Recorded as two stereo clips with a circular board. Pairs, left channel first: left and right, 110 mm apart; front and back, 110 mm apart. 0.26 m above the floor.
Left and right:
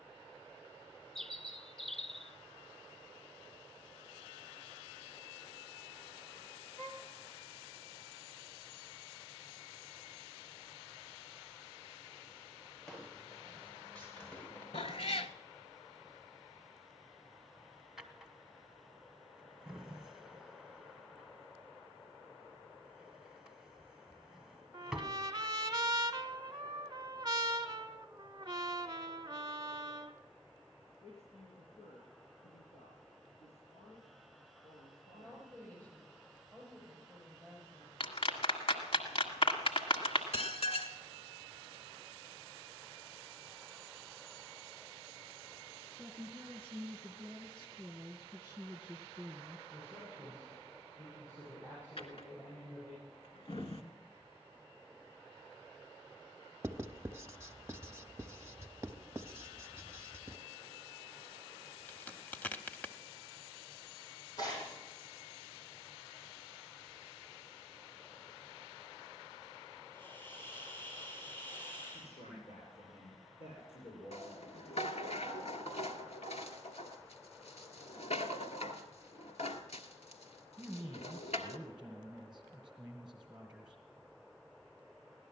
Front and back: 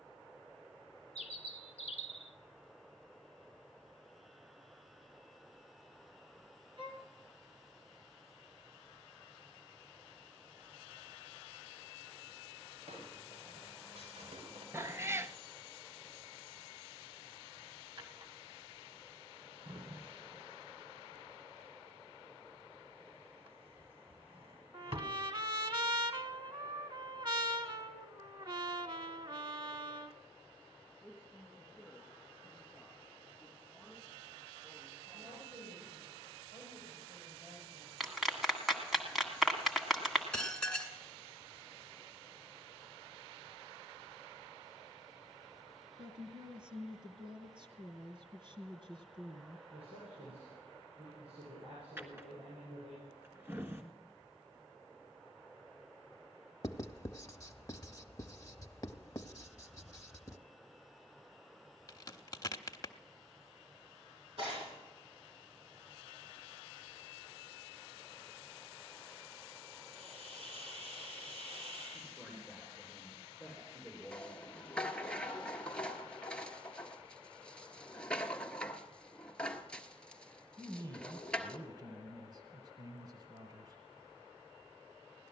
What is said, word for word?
So a comparison with the bed extras, which you were just doing. In that case, we consider absolutely unnerving. Bring back the one back to the wall. What do you mean? It's really done, explained Missus Rogers.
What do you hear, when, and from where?
1.1 s a bird: 5° left, 0.5 m
6.8 s a violin: 140° left, 1.5 m
12.9 s footsteps: straight behind, 5.5 m; by 14.6 s 165° left, 6 m
14.7 s a cat meowing: 115° left, 0.6 m
18.0 s a drawer: 175° right, 1.3 m
24.7 s a trumpet: 140° right, 1.0 m
31.0 s a man speaking: 90° left, 5 m
35.1 s a woman speaking: 170° left, 7.5 m
38.0 s a clap: 90° left, 1.6 m
40.3 s dishes clattering: 85° left, 1.9 m
46.0 s a woman speaking: 160° right, 2.5 m
49.7 s a man speaking: 165° left, 8.5 m
52.0 s a drawer: 115° left, 1.4 m
56.6 s writing: 40° right, 0.7 m
61.9 s a crack: 25° left, 0.8 m
64.4 s tearing paper: 150° left, 6.5 m
69.9 s a hiss: 160° left, 6.5 m
71.9 s a man speaking: 110° left, 5.5 m
74.1 s a rattle: 80° left, 1.1 m
80.6 s a man speaking: 170° right, 1.8 m